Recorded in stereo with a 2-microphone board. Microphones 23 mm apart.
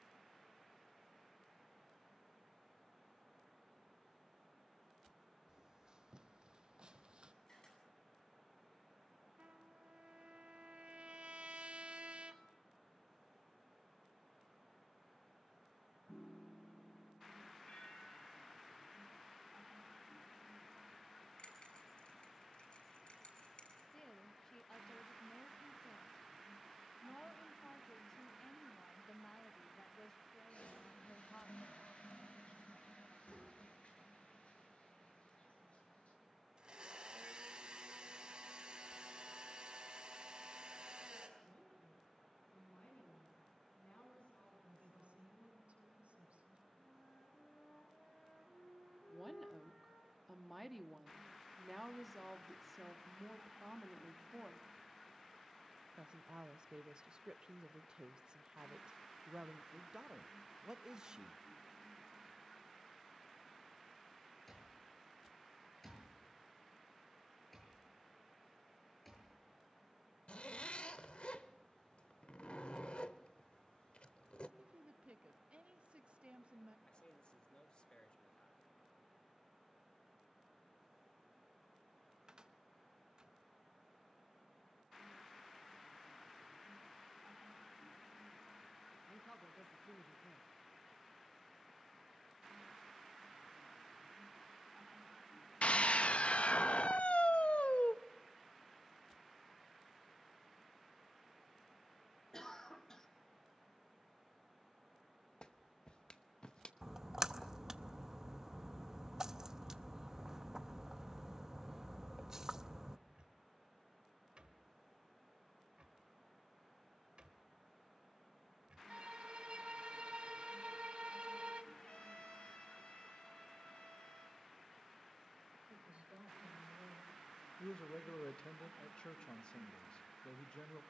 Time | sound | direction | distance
5.5 | footsteps | 30° right (ahead or behind) | 1.8 m
7.5 | a camera shutter | 30° left (ahead or behind) | 9.5 m
9.4 | a trumpet | 70° right (ahead or behind) | 1.8 m
16.1 | a piano | 65° left (ahead or behind) | 1.7 m
17.7 | a bell | 65° left (ahead or behind) | 6.5 m
21.4 | a bell | 55° left (ahead or behind) | 7.5 m
23.9 | a woman speaking | 25° left (ahead or behind) | 1.1 m
30.5 | a toilet flushing | 80° left | 9.5 m
36.6 | a blender | 40° right (ahead or behind) | 4 m
41.4 | a woman speaking | 75° left (ahead or behind) | 9 m
44.6 | a woman speaking | 80° right | 5.5 m
46.8 | a flute | 75° left (ahead or behind) | 10 m
49.1 | a woman speaking | centre (ahead or behind) | 1.3 m
56.0 | a woman speaking | 40° right (ahead or behind) | 0.5 m
59.7 | a man speaking | 30° right (ahead or behind) | 0.9 m
64.5 | an alarm clock | 5° left (ahead or behind) | 8.5 m
70.3 | a zipper | 65° left (ahead or behind) | 1.0 m
74.6 | a woman speaking | 65° right (ahead or behind) | 1.0 m
76.9 | a man speaking | 50° left (ahead or behind) | 1.4 m
82.3 | a cupboard door | 40° right (ahead or behind) | 1.2 m
89.1 | a man speaking | 25° left (ahead or behind) | 1.0 m
95.6 | a scream | 70° left (ahead or behind) | 0.6 m
102.3 | a cough | 25° left (ahead or behind) | 1.4 m
105.4 | a clap | 45° left (ahead or behind) | 0.9 m
106.8 | a splash | 25° right (ahead or behind) | 0.6 m
113.1 | a cupboard door | 50° right (ahead or behind) | 1.9 m
118.9 | a violin | 60° right (ahead or behind) | 1.2 m
121.7 | a trumpet | 60° left (ahead or behind) | 4.5 m
125.7 | a woman speaking | 75° right (ahead or behind) | 5 m
127.6 | a man speaking | 50° left (ahead or behind) | 1.0 m